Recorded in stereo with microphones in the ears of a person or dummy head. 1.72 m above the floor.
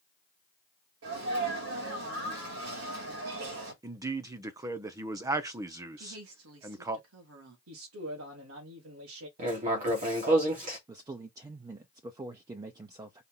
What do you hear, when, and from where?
1.0 s a sneeze: 70° right (ahead or behind), 2.5 m
3.8 s a man speaking: 20° right (ahead or behind), 0.7 m
6.0 s a woman speaking: 80° right, 1.8 m
7.7 s a man speaking: 85° right, 1.6 m
9.4 s writing: 40° right (ahead or behind), 1.7 m
10.9 s a man speaking: 20° right (ahead or behind), 0.5 m